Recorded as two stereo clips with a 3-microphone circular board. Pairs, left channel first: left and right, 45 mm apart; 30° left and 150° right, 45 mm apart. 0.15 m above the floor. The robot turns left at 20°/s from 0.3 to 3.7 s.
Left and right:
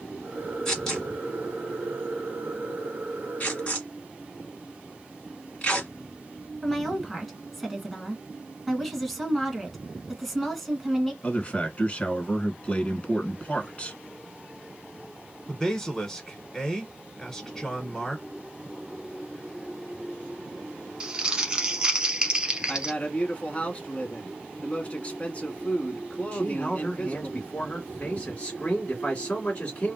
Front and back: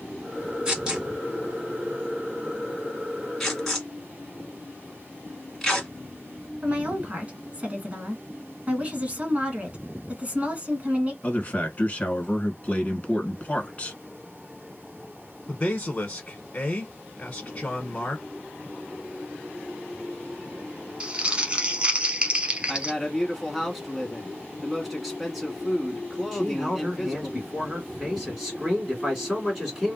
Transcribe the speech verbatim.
For my own part, said Isabella, my wishes are so moderate that the smallest income in Nick... Other factors, however, have played important parts. The basilisk, eh? Asked John Mark. I've had a beautiful house to live in. The most expensive food, clothing, she held her hands before her face and screamed if I so much as came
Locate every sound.
0.7 s tearing paper: 160° left, 1.7 m; by 5.9 s 100° left, 1.7 m
6.6 s a woman speaking: straight behind, 1.5 m
11.2 s a man speaking: 55° left, 1.3 m
15.5 s a man speaking: 30° left, 1.1 m
21.0 s crumpling: 130° right, 0.7 m
22.7 s a man speaking: 115° left, 1.4 m
26.3 s a man speaking: 125° left, 1.7 m